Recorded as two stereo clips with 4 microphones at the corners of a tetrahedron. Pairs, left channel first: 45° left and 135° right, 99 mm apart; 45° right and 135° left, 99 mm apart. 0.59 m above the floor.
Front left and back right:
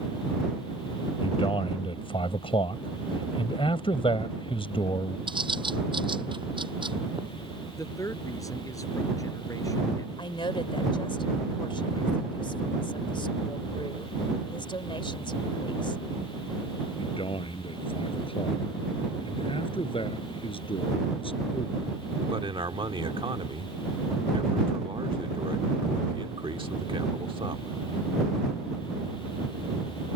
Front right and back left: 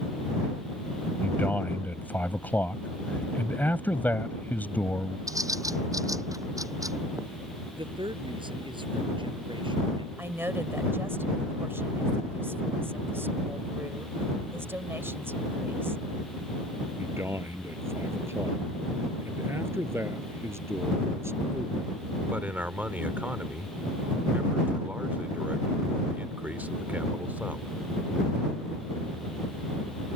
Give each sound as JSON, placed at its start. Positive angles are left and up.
{"t": 1.2, "sound": "a man speaking", "azimuth_deg": 30}
{"t": 5.3, "sound": "a bird", "azimuth_deg": -170}
{"t": 7.8, "sound": "a man speaking", "azimuth_deg": 100}
{"t": 10.2, "sound": "a woman speaking", "azimuth_deg": 70}
{"t": 17.0, "sound": "a man speaking", "azimuth_deg": 70}
{"t": 22.3, "sound": "a man speaking", "azimuth_deg": -155}